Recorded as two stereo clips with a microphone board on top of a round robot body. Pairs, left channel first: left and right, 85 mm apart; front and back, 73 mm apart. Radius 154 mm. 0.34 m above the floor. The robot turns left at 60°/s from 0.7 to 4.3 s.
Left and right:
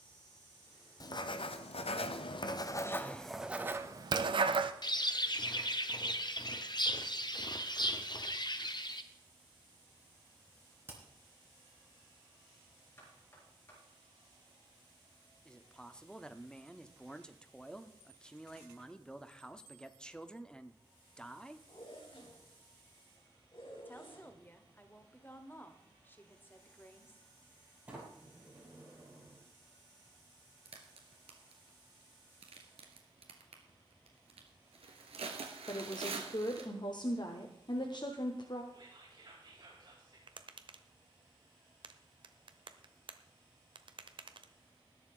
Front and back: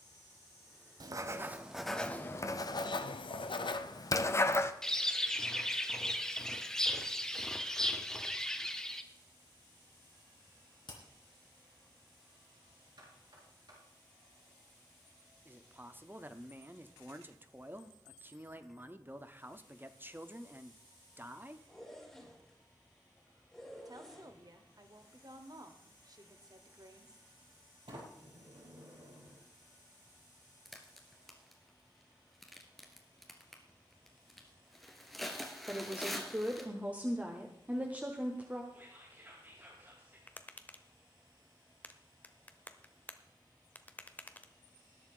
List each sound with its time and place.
1.0 s writing: 140° left, 0.7 m; by 4.7 s 60° right, 0.7 m
4.8 s a bird: 80° left, 1.2 m
10.9 s hammering: 25° right, 3.5 m
13.0 s knocking: 150° left, 5 m
15.4 s a man speaking: 160° left, 1.2 m
21.7 s a zipper: 85° left, 4 m
23.9 s a woman speaking: 155° left, 1.7 m
27.9 s a sliding door: 165° right, 4 m
30.6 s a crack: 90° right, 1.8 m
35.7 s a woman speaking: 110° left, 1.4 m
38.7 s whispering: 120° right, 3.5 m
40.3 s tapping: 70° right, 1.1 m